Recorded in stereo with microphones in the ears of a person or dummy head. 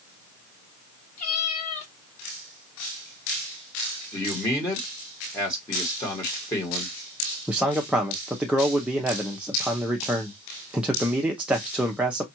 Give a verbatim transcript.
Do you mean it? Asked the astonished Phelan. Usanga promised that the girl would be in evidence upon their return, and took immediate steps to impress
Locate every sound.
1.2 s a cat meowing: 40° left (ahead or behind), 2 m
4.1 s a man speaking: 15° left (ahead or behind), 1.3 m
7.5 s a man speaking: 5° right (ahead or behind), 0.6 m